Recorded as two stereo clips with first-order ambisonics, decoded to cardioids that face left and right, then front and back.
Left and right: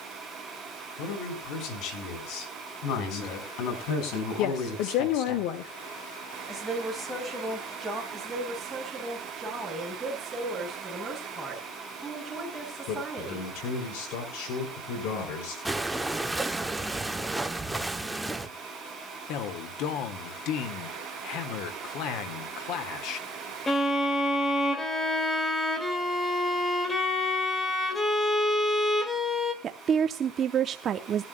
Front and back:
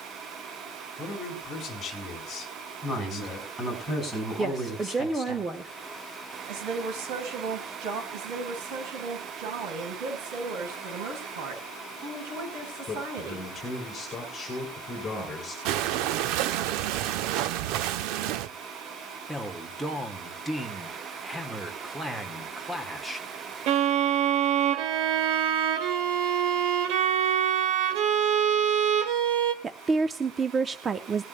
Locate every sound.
1.0 s a man speaking: 70° left, 4.5 m
2.8 s a woman speaking: 100° left, 6 m
4.4 s a woman speaking: 105° left, 1.3 m
6.5 s a woman speaking: 165° left, 4.5 m
8.1 s a woman speaking: straight behind, 5.5 m
12.9 s a man speaking: 75° left, 7.5 m
15.7 s breathing: 175° right, 0.8 m
19.3 s a man speaking: 95° left, 1.5 m
23.7 s a violin: 165° left, 2 m
29.6 s a woman speaking: 125° right, 0.7 m